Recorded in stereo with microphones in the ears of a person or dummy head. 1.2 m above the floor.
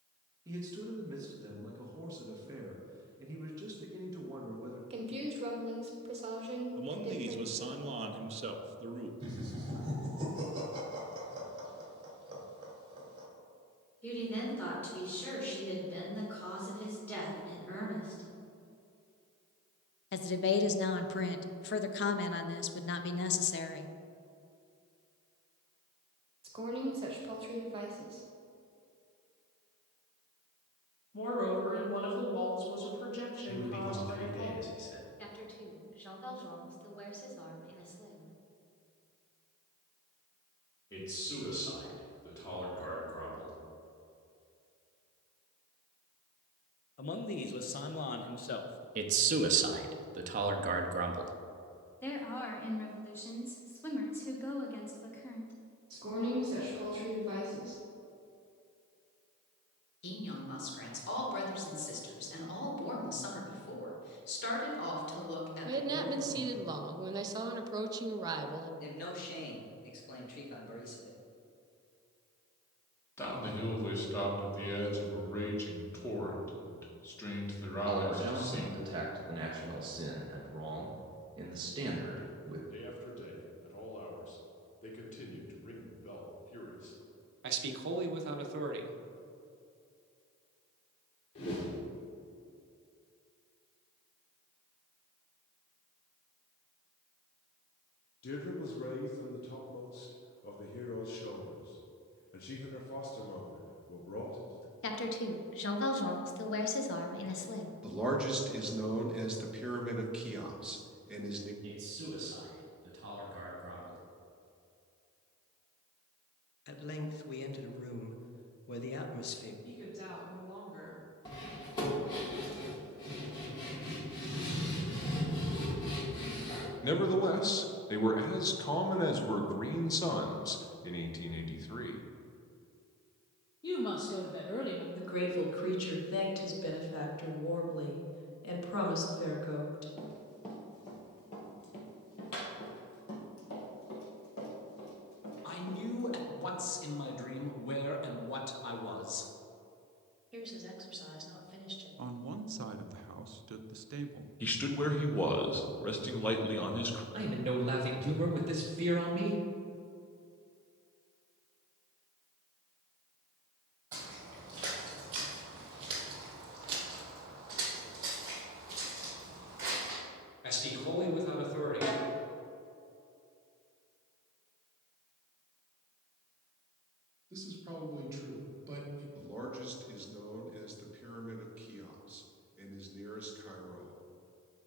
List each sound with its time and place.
0.5 s a man speaking: 20° right (ahead or behind), 1.0 m
4.9 s a woman speaking: 35° right (ahead or behind), 0.9 m
6.8 s a man speaking: 35° right (ahead or behind), 0.6 m
9.2 s laughter: 30° right (ahead or behind), 2 m
14.0 s a woman speaking: 15° left (ahead or behind), 1.8 m
20.1 s a woman speaking: 55° left (ahead or behind), 0.5 m
26.4 s a woman speaking: 35° right (ahead or behind), 1.0 m
31.1 s a woman speaking: 55° left (ahead or behind), 1.4 m
33.5 s a man speaking: 60° left (ahead or behind), 2 m
35.2 s a woman speaking: 10° left (ahead or behind), 1.5 m
40.9 s a man speaking: 20° left (ahead or behind), 1.6 m
47.0 s a man speaking: 45° left (ahead or behind), 0.6 m
49.0 s a man speaking: 40° right (ahead or behind), 0.6 m
52.0 s a woman speaking: 10° left (ahead or behind), 1.0 m
55.9 s a woman speaking: 25° right (ahead or behind), 1.7 m
60.0 s a woman speaking: 65° left (ahead or behind), 1.7 m
65.7 s a woman speaking: 20° right (ahead or behind), 0.5 m
68.8 s a man speaking: 55° left (ahead or behind), 1.4 m
73.2 s a man speaking: 15° left (ahead or behind), 1.3 m
77.8 s a man speaking: 25° right (ahead or behind), 0.7 m
82.7 s a man speaking: 40° left (ahead or behind), 1.2 m
87.4 s a man speaking: 65° right (ahead or behind), 0.8 m
91.3 s a whoosh: 30° left (ahead or behind), 0.9 m
98.2 s a man speaking: 50° left (ahead or behind), 0.7 m
104.8 s a woman speaking: 70° left (ahead or behind), 0.9 m
107.8 s a man speaking: 5° right (ahead or behind), 0.9 m
111.6 s a man speaking: 60° right (ahead or behind), 1.3 m
116.7 s a man speaking: 60° left (ahead or behind), 0.8 m
119.6 s a woman speaking: 20° left (ahead or behind), 2 m
121.2 s cutlery clinking: 25° left (ahead or behind), 1.7 m
126.8 s a man speaking: 25° left (ahead or behind), 0.7 m
133.6 s a woman speaking: 20° left (ahead or behind), 0.6 m
134.9 s a woman speaking: 85° left, 1.5 m
140.0 s running footsteps: 5° right (ahead or behind), 1.5 m; by 146.2 s 55° left (ahead or behind), 4.5 m
145.4 s a man speaking: 65° left (ahead or behind), 0.8 m
150.3 s a woman speaking: centre (ahead or behind), 1.5 m
152.0 s a man speaking: 80° right, 0.5 m
154.4 s a man speaking: 10° left (ahead or behind), 0.7 m
157.1 s a man speaking: 30° right (ahead or behind), 0.6 m
163.9 s footsteps: 20° right (ahead or behind), 1.5 m
170.4 s a man speaking: 65° left (ahead or behind), 2 m
171.8 s a snare drum: 10° right (ahead or behind), 1.8 m
177.3 s a man speaking: 20° right (ahead or behind), 1.5 m
179.2 s a man speaking: 10° right (ahead or behind), 1.1 m